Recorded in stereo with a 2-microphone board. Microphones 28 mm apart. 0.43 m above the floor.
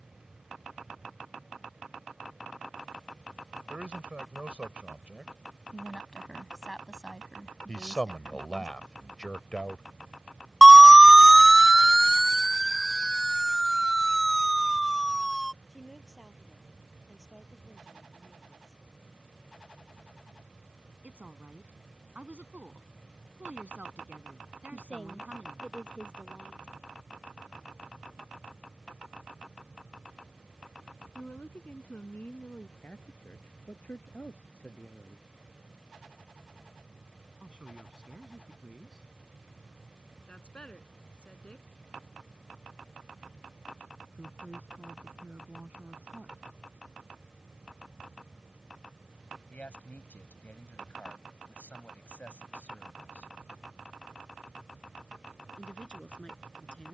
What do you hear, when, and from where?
3.7 s a man speaking: 50° right (ahead or behind)
5.7 s a woman speaking: 20° left (ahead or behind)
7.7 s a man speaking: 30° left (ahead or behind)
10.6 s a siren: 15° right (ahead or behind); by 15.5 s 10° left (ahead or behind)
15.7 s a woman speaking: 15° left (ahead or behind)
21.0 s a woman speaking: 60° right (ahead or behind)
24.7 s a woman speaking: 40° left (ahead or behind)
31.1 s a woman speaking: 75° left (ahead or behind)
32.8 s a man speaking: 80° left
37.4 s a man speaking: 30° right (ahead or behind)
40.3 s a woman speaking: 40° left (ahead or behind)
44.1 s a woman speaking: 75° right (ahead or behind)
49.5 s a man speaking: 65° left (ahead or behind)
55.6 s a woman speaking: 40° left (ahead or behind)